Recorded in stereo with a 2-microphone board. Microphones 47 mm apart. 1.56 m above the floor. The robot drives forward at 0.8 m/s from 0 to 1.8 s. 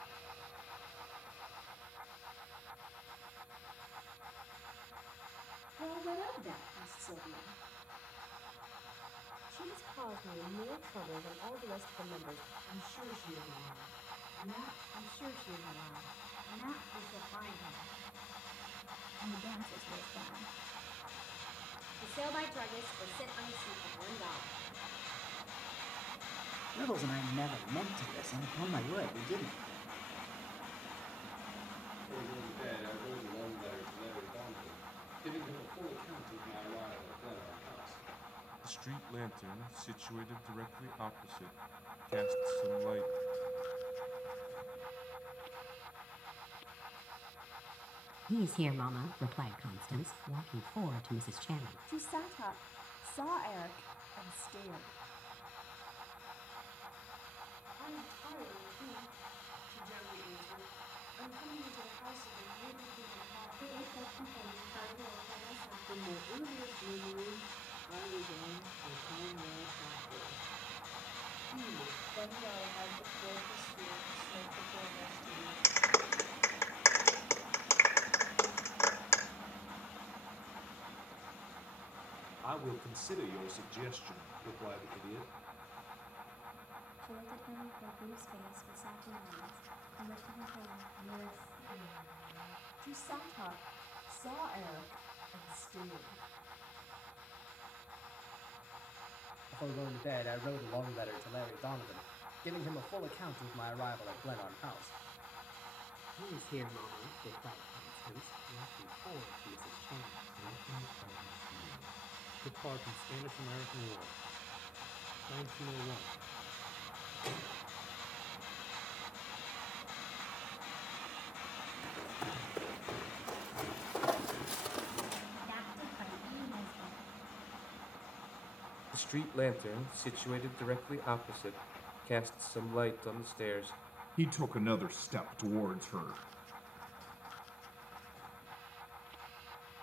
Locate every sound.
5.8 s a woman speaking: 80° right, 3.5 m
9.5 s a woman speaking: 75° right (ahead or behind), 1.3 m
12.6 s a woman speaking: 10° right (ahead or behind), 6 m
14.9 s a woman speaking: 30° left (ahead or behind), 1.4 m
19.2 s a woman speaking: 55° right (ahead or behind), 1.0 m
22.0 s a woman speaking: 20° right (ahead or behind), 2.5 m
26.8 s a man speaking: 15° left (ahead or behind), 0.9 m
32.0 s a man speaking: 5° right (ahead or behind), 7.5 m
38.6 s a man speaking: 15° right (ahead or behind), 0.5 m
42.1 s a clink: 70° right (ahead or behind), 3 m
48.3 s a woman speaking: 20° right (ahead or behind), 0.6 m
51.9 s a woman speaking: 50° left (ahead or behind), 0.7 m
57.8 s a woman speaking: 75° right (ahead or behind), 3.5 m
63.6 s a woman speaking: 5° right (ahead or behind), 7 m
65.9 s a woman speaking: 25° right (ahead or behind), 3.5 m
72.1 s a woman speaking: centre (ahead or behind), 6.5 m
75.6 s a clap: 70° left (ahead or behind), 0.8 m
82.4 s a man speaking: 35° right (ahead or behind), 1.1 m
87.0 s a woman speaking: 25° right (ahead or behind), 1.6 m
91.0 s a woman speaking: 85° right, 6 m
92.8 s a woman speaking: 80° right, 2.5 m
99.5 s a man speaking: 55° left (ahead or behind), 0.6 m
106.2 s a woman speaking: 30° left (ahead or behind), 0.8 m
110.3 s a man speaking: 10° right (ahead or behind), 3.5 m
112.4 s a man speaking: 45° left (ahead or behind), 0.5 m
117.2 s a microwave: 15° right (ahead or behind), 3 m
121.8 s running footsteps: 20° right (ahead or behind), 5 m; by 125.2 s 15° right (ahead or behind), 1.9 m
125.3 s a woman speaking: 85° right, 2.5 m
128.9 s a man speaking: 40° left (ahead or behind), 0.6 m
134.2 s a man speaking: 40° right (ahead or behind), 0.7 m